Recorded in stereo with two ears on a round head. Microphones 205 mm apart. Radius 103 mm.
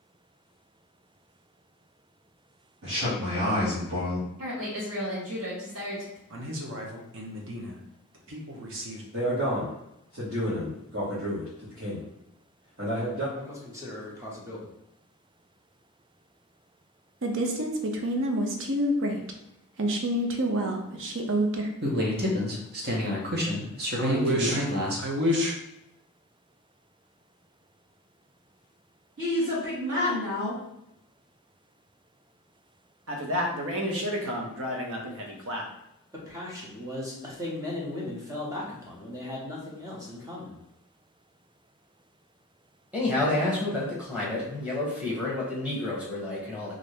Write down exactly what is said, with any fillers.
I shut my eyes and boiled. Apparently Israel and Judah desired... On his arrival in Medina, the people received... They are gone, said Duanan, Gog and Druid, to the king. And I have done... I must consider every possibility. The distance between them was too great, and she knew too well what she owed to her. Lady Tibbins, standing on a cushion, surveying through the eyeglass. I wish... He's a big man now. After that, the rain is sure to come, driving up in heavy cloud. But passion was a thing men and women fell back upon when they had nothing else in common. Anyhow, they asked her about the climate, and yellow fever, and what the Negroes were like, and all that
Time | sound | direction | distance
2.8 | a man speaking | 60° right (ahead or behind) | 1.4 m
4.4 | a woman speaking | 70° right (ahead or behind) | 1.8 m
6.3 | a man speaking | 60° right (ahead or behind) | 0.7 m
9.1 | a man speaking | 60° right (ahead or behind) | 1.1 m
13.4 | a man speaking | 15° right (ahead or behind) | 0.7 m
17.2 | a woman speaking | 55° right (ahead or behind) | 0.5 m
21.8 | a man speaking | 45° right (ahead or behind) | 0.8 m
24.0 | a man speaking | 50° right (ahead or behind) | 0.6 m
29.2 | a woman speaking | 60° right (ahead or behind) | 1.2 m
33.1 | a man speaking | 60° right (ahead or behind) | 0.7 m
36.1 | a man speaking | 15° right (ahead or behind) | 0.7 m
42.9 | a man speaking | 5° right (ahead or behind) | 1.1 m